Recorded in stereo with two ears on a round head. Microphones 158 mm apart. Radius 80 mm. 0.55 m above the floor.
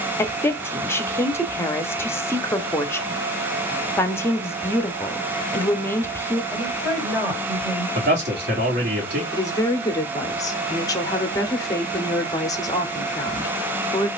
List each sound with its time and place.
0.2 s a woman speaking: 15° left (ahead or behind), 0.9 m
6.5 s a woman speaking: 10° left (ahead or behind), 3 m
8.0 s a man speaking: 45° right (ahead or behind), 1.8 m
9.3 s a woman speaking: 20° left (ahead or behind), 1.2 m